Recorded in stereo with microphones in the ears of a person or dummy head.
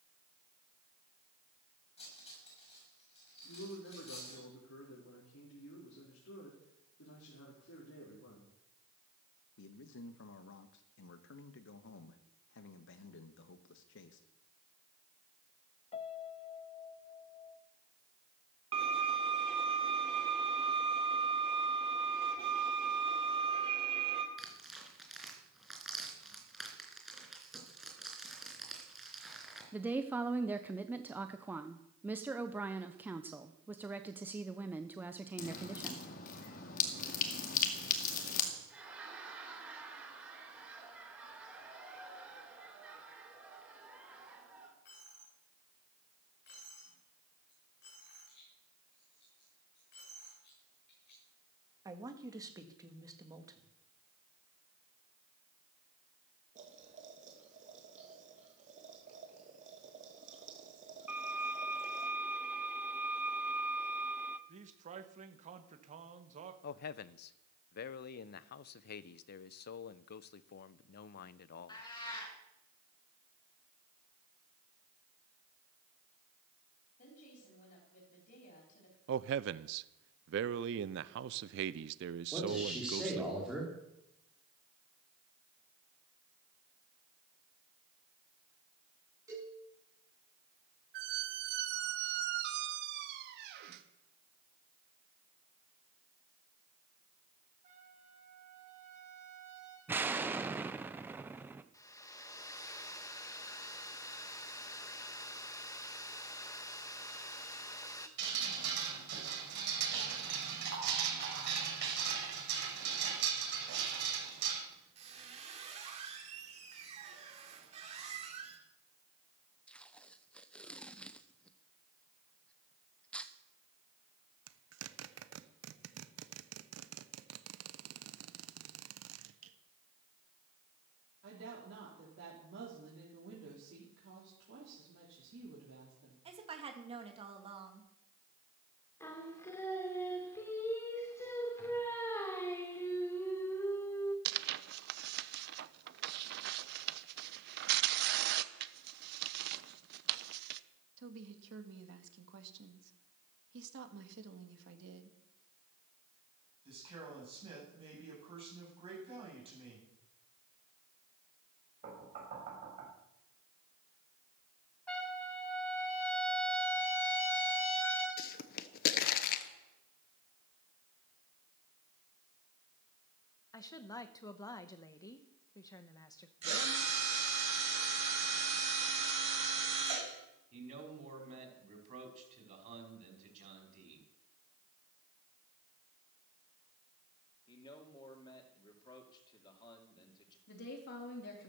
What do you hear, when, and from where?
2.0 s cutlery clinking: 35° left (ahead or behind), 6 m
3.5 s a man speaking: 80° left, 4.5 m
9.6 s a man speaking: 70° left (ahead or behind), 1.4 m
15.9 s a piano: 35° left (ahead or behind), 0.7 m
18.7 s a violin: 30° right (ahead or behind), 1.8 m
24.4 s tearing paper: centre (ahead or behind), 3 m
29.7 s a woman speaking: 15° right (ahead or behind), 0.8 m
35.4 s dripping: 50° left (ahead or behind), 2 m
38.7 s laughter: 10° right (ahead or behind), 3 m
44.9 s a dropped coin: 60° left (ahead or behind), 7 m
51.9 s a man speaking: 25° right (ahead or behind), 1.8 m
56.5 s boiling: 40° right (ahead or behind), 2.5 m
61.1 s a violin: 10° right (ahead or behind), 1.1 m
64.5 s a man speaking: 40° right (ahead or behind), 1.4 m
66.6 s a man speaking: 55° left (ahead or behind), 0.6 m
71.7 s a cat meowing: 25° left (ahead or behind), 3.5 m
77.0 s a woman speaking: 50° left (ahead or behind), 4.5 m
79.1 s a man speaking: 65° right (ahead or behind), 0.6 m
82.3 s a man speaking: 5° right (ahead or behind), 4 m
89.3 s a cowbell: 15° right (ahead or behind), 9 m
90.9 s a squeak: 60° right (ahead or behind), 1.3 m
97.6 s a trumpet: 40° right (ahead or behind), 5 m
99.9 s an explosion: 15° right (ahead or behind), 0.7 m
101.7 s a hair dryer: 20° left (ahead or behind), 1.2 m
108.2 s dripping: 65° right (ahead or behind), 6 m
114.7 s a squeak: 35° right (ahead or behind), 2.5 m
119.7 s tape being pulled: 5° left (ahead or behind), 0.8 m
124.5 s a zipper: 80° right, 0.9 m
131.2 s a woman speaking: 65° right (ahead or behind), 4 m
136.2 s a woman speaking: 35° right (ahead or behind), 2.5 m
139.0 s singing: 15° left (ahead or behind), 2 m
144.2 s tearing paper: 60° right (ahead or behind), 0.7 m
151.0 s a woman speaking: 70° right (ahead or behind), 1.9 m
156.7 s a man speaking: 30° right (ahead or behind), 9 m
161.8 s knocking: 45° right (ahead or behind), 6.5 m
164.9 s a trumpet: 10° left (ahead or behind), 3.5 m
168.2 s a pop: 50° left (ahead or behind), 0.9 m
173.5 s a woman speaking: 20° left (ahead or behind), 1.1 m
176.4 s a drill: 40° right (ahead or behind), 7 m
180.5 s a man speaking: 45° right (ahead or behind), 5 m
187.5 s a man speaking: 25° left (ahead or behind), 2.5 m
190.5 s a woman speaking: 60° left (ahead or behind), 3 m